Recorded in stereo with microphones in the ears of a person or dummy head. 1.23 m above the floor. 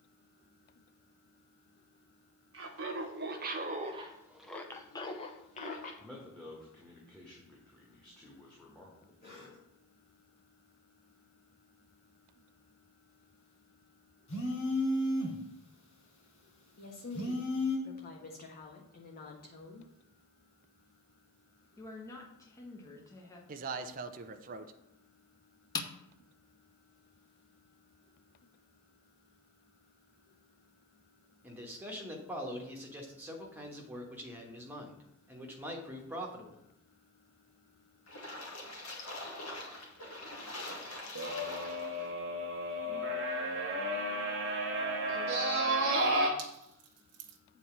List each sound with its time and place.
2.5 s laughter: 65° right (ahead or behind), 1.3 m; by 5.9 s 40° left (ahead or behind), 1.5 m
6.0 s a man speaking: 5° left (ahead or behind), 1.6 m
9.2 s a cough: 50° left (ahead or behind), 2.5 m
14.3 s a phone buzzing: 70° left (ahead or behind), 2.5 m
16.8 s a woman speaking: 50° left (ahead or behind), 1.4 m
21.8 s a woman speaking: 20° left (ahead or behind), 1.0 m
23.5 s a man speaking: 50° right (ahead or behind), 0.6 m
25.8 s tapping: 20° left (ahead or behind), 1.2 m
31.4 s a man speaking: 5° right (ahead or behind), 1.3 m
38.1 s a splash: 80° left, 2.0 m
41.1 s a scream: 60° right (ahead or behind), 0.9 m
46.4 s dripping: 75° right (ahead or behind), 1.2 m